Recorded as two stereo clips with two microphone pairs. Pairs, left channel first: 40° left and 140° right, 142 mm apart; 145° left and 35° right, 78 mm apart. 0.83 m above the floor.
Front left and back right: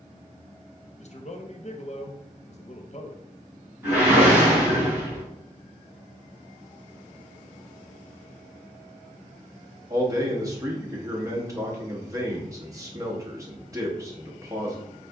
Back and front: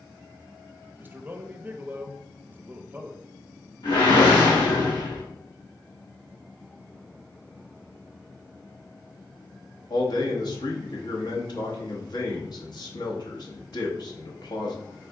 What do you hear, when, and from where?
1.0 s a man speaking: 30° left, 0.7 m
3.8 s a whoosh: 150° left, 2.5 m
9.9 s a man speaking: 160° left, 1.2 m